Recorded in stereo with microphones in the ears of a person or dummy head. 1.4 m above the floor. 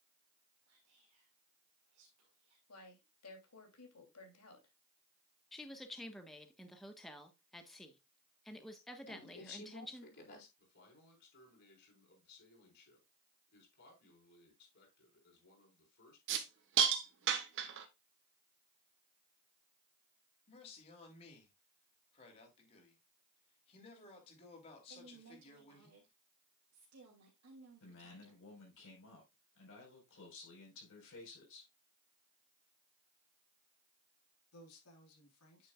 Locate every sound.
0.7 s whispering: 75° right (ahead or behind), 2 m
2.7 s a woman speaking: 80° left, 3 m
5.5 s a woman speaking: 5° left (ahead or behind), 1.3 m
9.1 s a woman speaking: 55° left (ahead or behind), 4.5 m
10.6 s a man speaking: 55° left (ahead or behind), 4.5 m
16.3 s a hiss: 60° right (ahead or behind), 1.2 m
20.5 s a man speaking: 35° left (ahead or behind), 3 m
24.9 s a woman speaking: 85° right, 2.5 m
27.8 s a man speaking: 70° left (ahead or behind), 4.5 m
34.5 s a man speaking: 85° left, 3.5 m